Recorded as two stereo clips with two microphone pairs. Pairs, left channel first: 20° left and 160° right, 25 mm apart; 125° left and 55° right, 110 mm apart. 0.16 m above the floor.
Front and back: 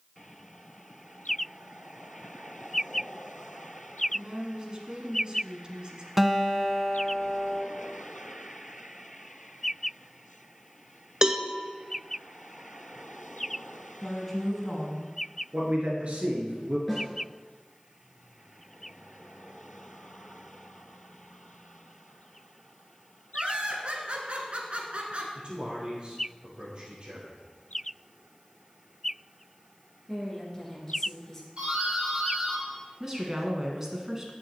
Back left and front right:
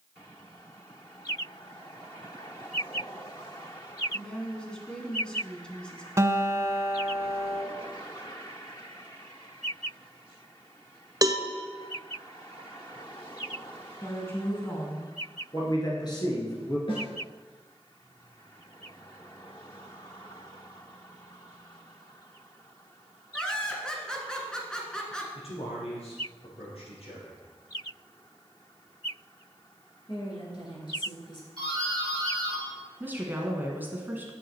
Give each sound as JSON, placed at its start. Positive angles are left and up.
{"t": 4.1, "sound": "a woman speaking", "azimuth_deg": -160, "distance_m": 1.2}
{"t": 6.2, "sound": "a guitar", "azimuth_deg": -85, "distance_m": 1.0}
{"t": 11.2, "sound": "a cowbell", "azimuth_deg": -105, "distance_m": 0.6}
{"t": 14.0, "sound": "a woman speaking", "azimuth_deg": 85, "distance_m": 1.1}
{"t": 15.5, "sound": "a man speaking", "azimuth_deg": 170, "distance_m": 2.5}
{"t": 16.9, "sound": "a snare drum", "azimuth_deg": 105, "distance_m": 3.0}
{"t": 23.3, "sound": "laughter", "azimuth_deg": -155, "distance_m": 1.5}
{"t": 25.4, "sound": "a man speaking", "azimuth_deg": 145, "distance_m": 3.5}
{"t": 30.1, "sound": "a woman speaking", "azimuth_deg": 85, "distance_m": 2.5}
{"t": 31.6, "sound": "a doorbell", "azimuth_deg": 155, "distance_m": 3.5}
{"t": 33.0, "sound": "a woman speaking", "azimuth_deg": -110, "distance_m": 1.3}